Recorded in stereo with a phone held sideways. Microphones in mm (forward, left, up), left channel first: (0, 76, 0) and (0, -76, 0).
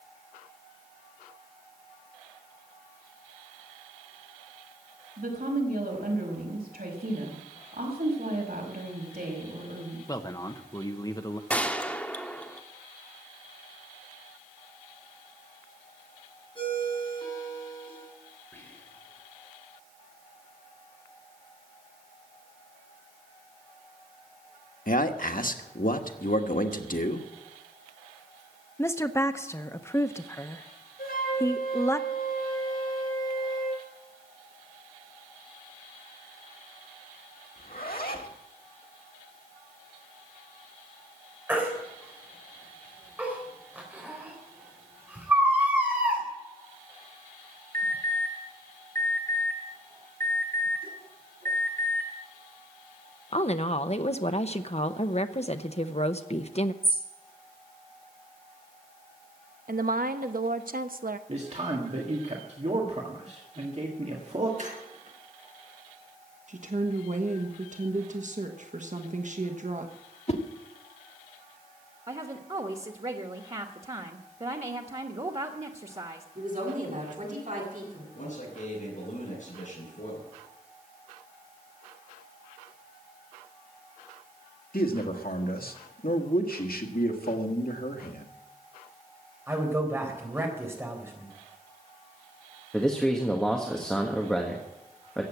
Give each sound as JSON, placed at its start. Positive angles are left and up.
{"t": 5.2, "sound": "a woman speaking", "side_deg": -80, "distance_m": 5.0}
{"t": 10.1, "sound": "a man speaking", "side_deg": 25, "distance_m": 1.1}
{"t": 11.5, "sound": "a gunshot", "side_deg": 10, "distance_m": 1.0}
{"t": 16.6, "sound": "a ringtone", "side_deg": 35, "distance_m": 6.0}
{"t": 18.5, "sound": "whispering", "side_deg": 10, "distance_m": 4.5}
{"t": 24.9, "sound": "a man speaking", "side_deg": 65, "distance_m": 1.2}
{"t": 28.8, "sound": "a woman speaking", "side_deg": 15, "distance_m": 0.7}
{"t": 31.0, "sound": "a flute", "side_deg": 80, "distance_m": 3.5}
{"t": 37.6, "sound": "a zipper", "side_deg": 80, "distance_m": 1.6}
{"t": 41.5, "sound": "a baby crying", "side_deg": -10, "distance_m": 4.0}
{"t": 47.7, "sound": "an alarm", "side_deg": -75, "distance_m": 5.5}
{"t": 53.3, "sound": "a woman speaking", "side_deg": 45, "distance_m": 0.8}
{"t": 56.8, "sound": "a bird", "side_deg": -75, "distance_m": 2.5}
{"t": 59.7, "sound": "a woman speaking", "side_deg": -70, "distance_m": 0.9}
{"t": 61.3, "sound": "a man speaking", "side_deg": -45, "distance_m": 1.9}
{"t": 64.6, "sound": "a squeak", "side_deg": -55, "distance_m": 3.5}
{"t": 66.5, "sound": "a woman speaking", "side_deg": -55, "distance_m": 1.3}
{"t": 70.3, "sound": "a whoosh", "side_deg": 45, "distance_m": 1.2}
{"t": 72.1, "sound": "a woman speaking", "side_deg": -45, "distance_m": 1.2}
{"t": 76.3, "sound": "a woman speaking", "side_deg": -55, "distance_m": 8.0}
{"t": 78.1, "sound": "a man speaking", "side_deg": 55, "distance_m": 8.0}
{"t": 84.7, "sound": "a man speaking", "side_deg": 75, "distance_m": 2.0}
{"t": 89.5, "sound": "a man speaking", "side_deg": -15, "distance_m": 4.0}
{"t": 92.7, "sound": "a man speaking", "side_deg": 5, "distance_m": 1.5}